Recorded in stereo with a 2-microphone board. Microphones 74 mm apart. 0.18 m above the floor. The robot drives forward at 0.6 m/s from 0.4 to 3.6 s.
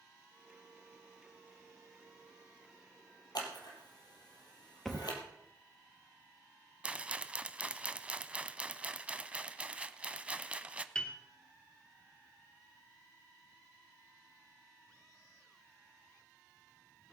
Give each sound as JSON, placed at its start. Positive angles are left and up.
{"t": 3.4, "sound": "scissors", "side_deg": 75, "distance_m": 3.0}
{"t": 4.8, "sound": "a thud", "side_deg": 5, "distance_m": 3.0}
{"t": 6.8, "sound": "a rattle", "side_deg": -15, "distance_m": 0.5}
{"t": 10.9, "sound": "a piano", "side_deg": 10, "distance_m": 1.2}